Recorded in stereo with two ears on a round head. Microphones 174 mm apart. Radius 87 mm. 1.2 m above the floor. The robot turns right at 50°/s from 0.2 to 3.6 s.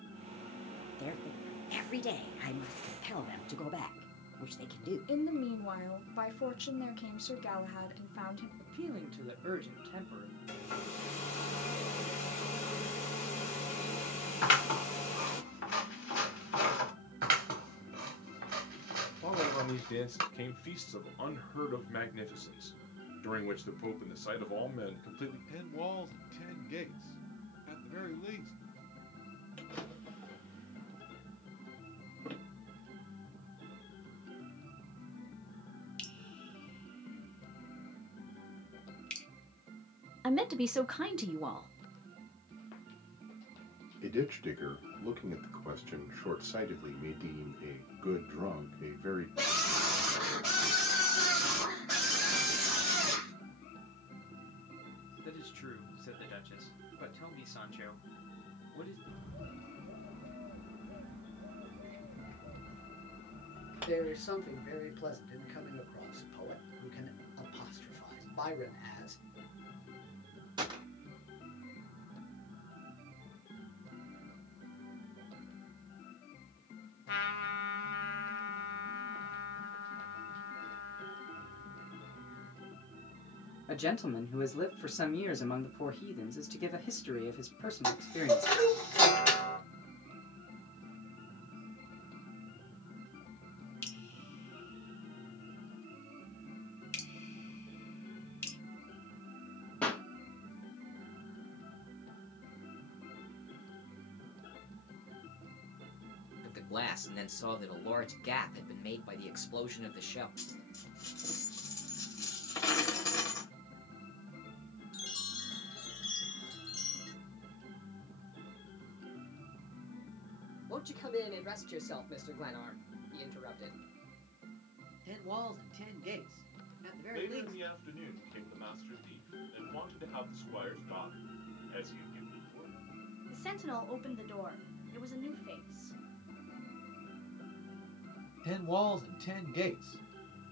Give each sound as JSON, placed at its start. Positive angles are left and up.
{"t": 1.0, "sound": "a woman speaking", "azimuth_deg": 20, "distance_m": 0.5}
{"t": 5.1, "sound": "a woman speaking", "side_deg": 65, "distance_m": 0.8}
{"t": 8.6, "sound": "a man speaking", "side_deg": -30, "distance_m": 0.7}
{"t": 10.5, "sound": "a hair dryer", "side_deg": 40, "distance_m": 1.8}
{"t": 14.4, "sound": "scissors", "side_deg": 65, "distance_m": 1.8}
{"t": 17.2, "sound": "scissors", "side_deg": -50, "distance_m": 1.2}
{"t": 19.2, "sound": "a man speaking", "side_deg": 55, "distance_m": 0.9}
{"t": 25.5, "sound": "a man speaking", "side_deg": 40, "distance_m": 0.5}
{"t": 29.6, "sound": "a drawer", "side_deg": 5, "distance_m": 0.9}
{"t": 36.0, "sound": "dripping", "side_deg": 5, "distance_m": 0.5}
{"t": 40.2, "sound": "a woman speaking", "side_deg": -5, "distance_m": 0.7}
{"t": 44.0, "sound": "a man speaking", "side_deg": -15, "distance_m": 1.3}
{"t": 49.4, "sound": "a scream", "side_deg": 0, "distance_m": 1.0}
{"t": 55.2, "sound": "a man speaking", "side_deg": 70, "distance_m": 0.9}
{"t": 59.1, "sound": "a bird", "side_deg": -10, "distance_m": 1.4}
{"t": 63.9, "sound": "a man speaking", "side_deg": 60, "distance_m": 1.5}
{"t": 70.6, "sound": "a gunshot", "side_deg": -25, "distance_m": 0.9}
{"t": 77.1, "sound": "a trumpet", "side_deg": 55, "distance_m": 0.8}
{"t": 83.7, "sound": "a man speaking", "side_deg": 35, "distance_m": 1.8}
{"t": 87.8, "sound": "a chime", "side_deg": 5, "distance_m": 1.8}
{"t": 93.8, "sound": "dripping", "side_deg": 15, "distance_m": 1.1}
{"t": 99.8, "sound": "a pop", "side_deg": 5, "distance_m": 0.7}
{"t": 106.4, "sound": "a man speaking", "side_deg": 55, "distance_m": 0.9}
{"t": 110.4, "sound": "a dropped coin", "side_deg": 20, "distance_m": 1.1}
{"t": 114.9, "sound": "a chime", "side_deg": 65, "distance_m": 2.0}
{"t": 120.7, "sound": "a man speaking", "side_deg": 20, "distance_m": 0.7}
{"t": 125.0, "sound": "a man speaking", "side_deg": -40, "distance_m": 0.8}
{"t": 127.1, "sound": "a man speaking", "side_deg": 75, "distance_m": 1.7}
{"t": 133.3, "sound": "a woman speaking", "side_deg": 0, "distance_m": 1.0}
{"t": 138.4, "sound": "a man speaking", "side_deg": 25, "distance_m": 0.8}